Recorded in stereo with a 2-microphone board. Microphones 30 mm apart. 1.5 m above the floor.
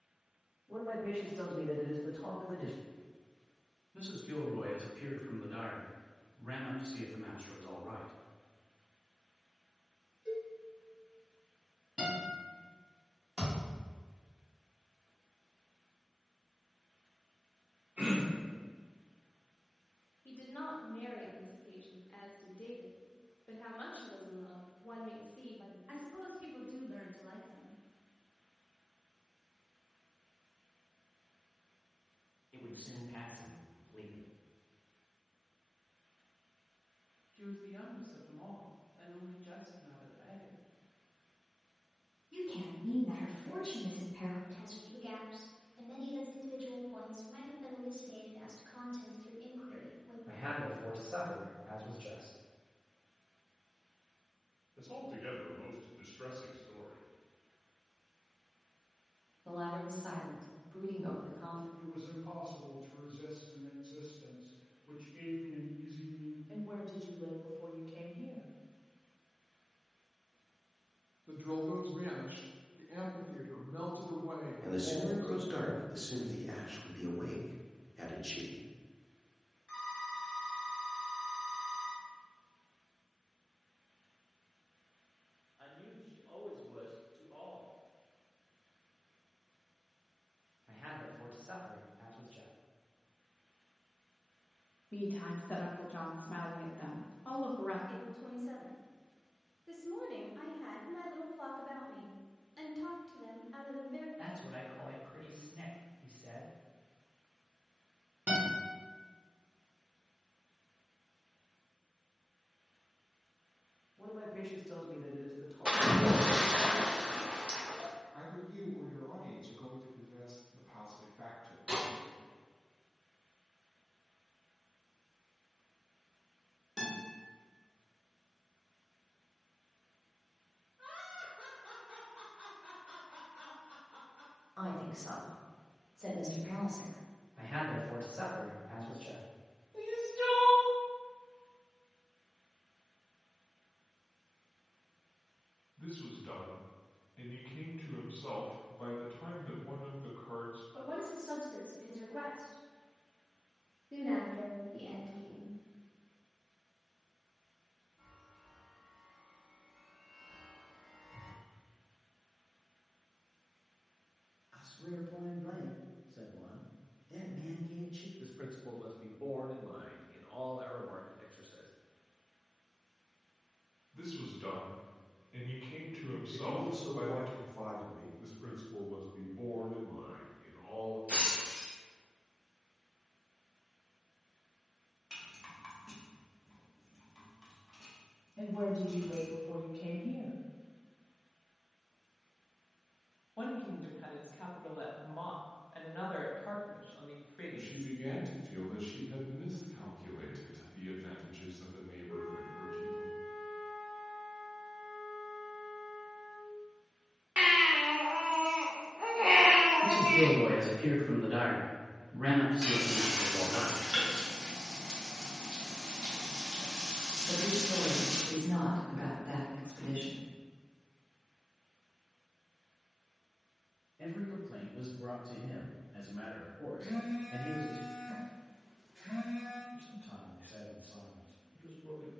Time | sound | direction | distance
0.7 | a man speaking | 70° right (ahead or behind) | 0.7 m
3.9 | a man speaking | 75° right (ahead or behind) | 1.5 m
10.2 | a cowbell | 35° right (ahead or behind) | 2.0 m
12.0 | a guitar | 25° right (ahead or behind) | 1.5 m
13.4 | a thud | 25° right (ahead or behind) | 1.3 m
18.0 | throat clearing | 65° right (ahead or behind) | 1.4 m
20.2 | a woman speaking | 55° left (ahead or behind) | 0.5 m
25.9 | a woman speaking | 70° right (ahead or behind) | 1.0 m
32.5 | a man speaking | 55° left (ahead or behind) | 0.6 m
37.3 | a woman speaking | 70° left (ahead or behind) | 0.7 m
42.3 | a woman speaking | 25° right (ahead or behind) | 1.9 m
44.5 | a woman speaking | 75° right (ahead or behind) | 1.5 m
50.3 | a man speaking | 75° right (ahead or behind) | 0.9 m
54.8 | a man speaking | 35° right (ahead or behind) | 1.2 m
59.5 | a woman speaking | 45° right (ahead or behind) | 0.8 m
61.8 | a man speaking | 35° right (ahead or behind) | 1.4 m
66.5 | a woman speaking | centre (ahead or behind) | 0.6 m
71.3 | a woman speaking | 75° right (ahead or behind) | 0.6 m
74.6 | a man speaking | 5° right (ahead or behind) | 0.6 m
79.7 | a phone ringing | 45° left (ahead or behind) | 0.7 m
85.6 | a man speaking | centre (ahead or behind) | 0.6 m
90.7 | a man speaking | 75° right (ahead or behind) | 0.6 m
94.9 | a woman speaking | 60° left (ahead or behind) | 0.5 m
97.9 | a woman speaking | 10° right (ahead or behind) | 0.6 m
104.2 | a man speaking | 60° right (ahead or behind) | 1.4 m
108.3 | a guitar | 70° right (ahead or behind) | 0.9 m
114.0 | a man speaking | 5° left (ahead or behind) | 0.8 m
115.7 | a splash | 40° right (ahead or behind) | 0.5 m
118.1 | a man speaking | 25° right (ahead or behind) | 1.8 m
121.7 | a snare drum | 25° right (ahead or behind) | 2.0 m
126.8 | a guitar | centre (ahead or behind) | 1.0 m
130.8 | laughter | 55° right (ahead or behind) | 1.5 m
134.6 | a woman speaking | 10° right (ahead or behind) | 0.9 m
137.4 | a man speaking | 60° right (ahead or behind) | 1.6 m
139.7 | crying | 55° right (ahead or behind) | 1.6 m
145.8 | a man speaking | 65° left (ahead or behind) | 1.0 m
150.7 | a woman speaking | 80° right | 1.4 m
153.9 | a woman speaking | 15° left (ahead or behind) | 0.6 m
158.0 | a chime | 30° right (ahead or behind) | 1.3 m
164.5 | a man speaking | 30° left (ahead or behind) | 0.7 m
168.2 | a man speaking | 35° right (ahead or behind) | 0.5 m
173.9 | a man speaking | 15° right (ahead or behind) | 1.1 m
176.3 | a man speaking | 25° right (ahead or behind) | 1.0 m
178.2 | a man speaking | 25° right (ahead or behind) | 1.3 m
181.1 | breaking glass | 50° right (ahead or behind) | 1.5 m
185.1 | a rattle | centre (ahead or behind) | 0.6 m
188.4 | a woman speaking | 30° right (ahead or behind) | 1.8 m
193.4 | a woman speaking | 60° left (ahead or behind) | 0.6 m
197.5 | a man speaking | 25° left (ahead or behind) | 0.7 m
202.1 | a flute | 5° left (ahead or behind) | 1.1 m
207.4 | a baby crying | 40° right (ahead or behind) | 0.7 m
209.8 | a man speaking | 30° right (ahead or behind) | 1.7 m
212.6 | frying | 20° right (ahead or behind) | 0.9 m
217.2 | a woman speaking | 65° right (ahead or behind) | 1.2 m
224.0 | a man speaking | 10° left (ahead or behind) | 0.8 m
226.8 | a phone buzzing | 25° right (ahead or behind) | 1.2 m
229.7 | a man speaking | 40° right (ahead or behind) | 1.4 m